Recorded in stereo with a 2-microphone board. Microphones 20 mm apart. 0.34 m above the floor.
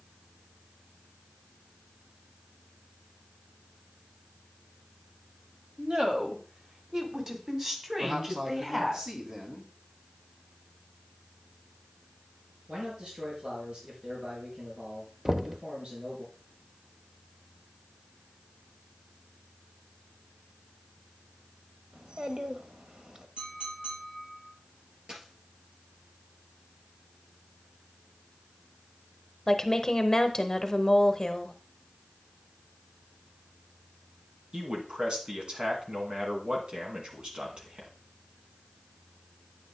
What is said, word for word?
No, it would have been strange Perhaps if I they could had. Not see then. Why not destroy flowers if thereby we can evolve new forms and noble? I do. Like making a mountain out of a molehill. He would press the attack no matter what damage was done to him.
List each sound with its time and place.
5.8 s a woman speaking: 50° right (ahead or behind), 1.9 m; by 9.0 s 15° right (ahead or behind), 3 m
8.0 s a man speaking: 45° right (ahead or behind), 2.5 m
12.7 s a man speaking: 55° right (ahead or behind), 5 m
15.2 s knocking: 20° right (ahead or behind), 0.5 m
21.9 s a child speaking: 50° right (ahead or behind), 1.0 m
23.4 s a clink: 75° right (ahead or behind), 6.5 m
25.1 s a dropped coin: 45° right (ahead or behind), 2.5 m
29.5 s a woman speaking: 30° left (ahead or behind), 0.9 m
34.5 s a man speaking: 55° right (ahead or behind), 2.5 m